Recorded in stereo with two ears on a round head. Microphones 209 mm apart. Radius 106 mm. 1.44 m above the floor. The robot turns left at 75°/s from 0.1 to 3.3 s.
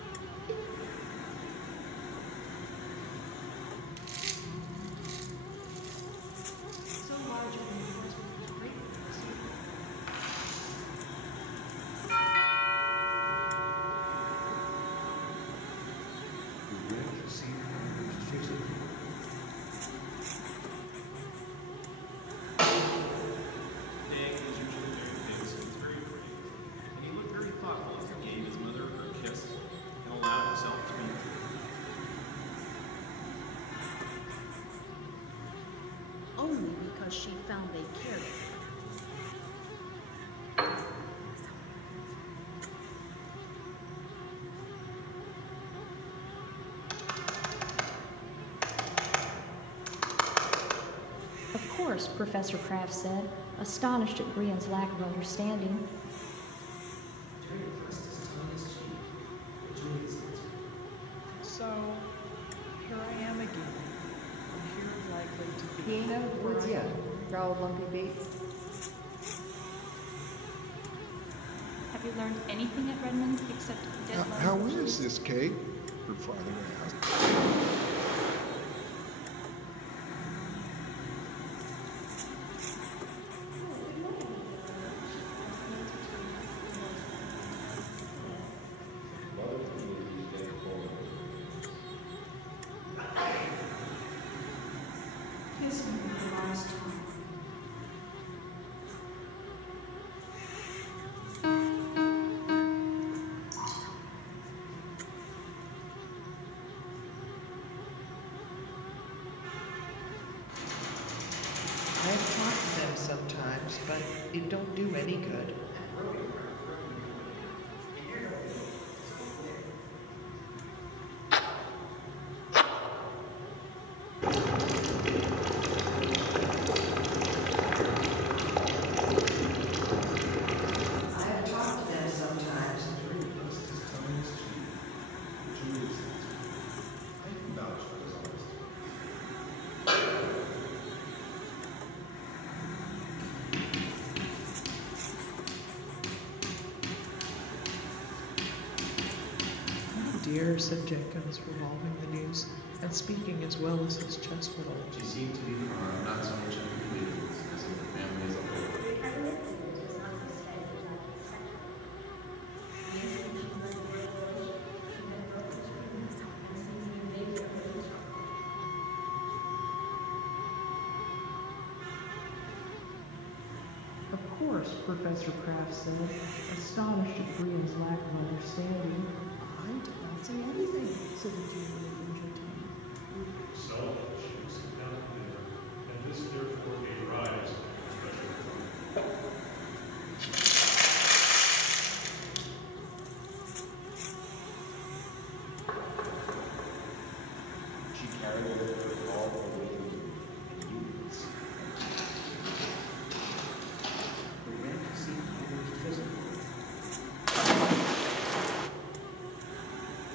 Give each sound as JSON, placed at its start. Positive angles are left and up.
{"t": 0.5, "sound": "a cowbell", "side_deg": -25, "distance_m": 0.7}
{"t": 4.0, "sound": "chewing", "side_deg": -45, "distance_m": 1.0}
{"t": 7.0, "sound": "a woman speaking", "side_deg": 65, "distance_m": 1.9}
{"t": 10.1, "sound": "a dropped coin", "side_deg": 50, "distance_m": 3.0}
{"t": 12.1, "sound": "a doorbell", "side_deg": 40, "distance_m": 2.5}
{"t": 16.7, "sound": "a man speaking", "side_deg": 35, "distance_m": 1.7}
{"t": 22.6, "sound": "a snare drum", "side_deg": 5, "distance_m": 4.0}
{"t": 24.0, "sound": "a man speaking", "side_deg": 65, "distance_m": 1.6}
{"t": 30.2, "sound": "a guitar", "side_deg": -75, "distance_m": 0.6}
{"t": 36.4, "sound": "a woman speaking", "side_deg": 60, "distance_m": 0.7}
{"t": 40.6, "sound": "a piano", "side_deg": -5, "distance_m": 1.7}
{"t": 46.9, "sound": "typing on a keyboard", "side_deg": 5, "distance_m": 1.1}
{"t": 51.5, "sound": "a woman speaking", "side_deg": 0, "distance_m": 0.6}
{"t": 57.4, "sound": "a man speaking", "side_deg": 80, "distance_m": 4.0}
{"t": 61.4, "sound": "a woman speaking", "side_deg": 40, "distance_m": 0.8}
{"t": 65.9, "sound": "a woman speaking", "side_deg": -10, "distance_m": 0.8}
{"t": 71.9, "sound": "a woman speaking", "side_deg": 0, "distance_m": 0.9}
{"t": 74.1, "sound": "a man speaking", "side_deg": -30, "distance_m": 0.6}
{"t": 77.0, "sound": "a splash", "side_deg": -10, "distance_m": 4.0}
{"t": 83.6, "sound": "a woman speaking", "side_deg": 35, "distance_m": 3.0}
{"t": 89.1, "sound": "a man speaking", "side_deg": -30, "distance_m": 2.0}
{"t": 93.0, "sound": "a sneeze", "side_deg": 80, "distance_m": 3.5}
{"t": 95.5, "sound": "a woman speaking", "side_deg": 75, "distance_m": 3.5}
{"t": 101.4, "sound": "a piano", "side_deg": 40, "distance_m": 0.6}
{"t": 103.5, "sound": "dripping", "side_deg": -15, "distance_m": 6.0}
{"t": 110.5, "sound": "keys jangling", "side_deg": 45, "distance_m": 2.0}
{"t": 112.0, "sound": "a woman speaking", "side_deg": 35, "distance_m": 1.4}
{"t": 115.7, "sound": "a man speaking", "side_deg": 60, "distance_m": 3.5}
{"t": 121.3, "sound": "a zipper", "side_deg": 50, "distance_m": 0.7}
{"t": 124.2, "sound": "boiling", "side_deg": 0, "distance_m": 1.5}
{"t": 131.1, "sound": "a woman speaking", "side_deg": 85, "distance_m": 3.5}
{"t": 132.9, "sound": "a man speaking", "side_deg": 20, "distance_m": 5.0}
{"t": 139.9, "sound": "a snare drum", "side_deg": 25, "distance_m": 2.0}
{"t": 143.2, "sound": "writing", "side_deg": 25, "distance_m": 2.5}
{"t": 149.9, "sound": "a woman speaking", "side_deg": 45, "distance_m": 1.0}
{"t": 154.9, "sound": "a man speaking", "side_deg": 5, "distance_m": 4.0}
{"t": 158.8, "sound": "a woman speaking", "side_deg": -5, "distance_m": 4.0}
{"t": 162.8, "sound": "a woman speaking", "side_deg": 65, "distance_m": 3.0}
{"t": 168.1, "sound": "a flute", "side_deg": 20, "distance_m": 2.0}
{"t": 174.1, "sound": "a woman speaking", "side_deg": 55, "distance_m": 0.7}
{"t": 179.4, "sound": "a woman speaking", "side_deg": 15, "distance_m": 1.6}
{"t": 183.3, "sound": "a man speaking", "side_deg": 80, "distance_m": 5.5}
{"t": 189.0, "sound": "crumpling", "side_deg": 40, "distance_m": 1.5}
{"t": 195.7, "sound": "knocking", "side_deg": 20, "distance_m": 3.5}
{"t": 197.9, "sound": "a man speaking", "side_deg": 30, "distance_m": 2.5}
{"t": 201.8, "sound": "footsteps", "side_deg": 50, "distance_m": 2.0}
{"t": 204.4, "sound": "a man speaking", "side_deg": -5, "distance_m": 2.0}
{"t": 207.3, "sound": "a splash", "side_deg": 0, "distance_m": 0.7}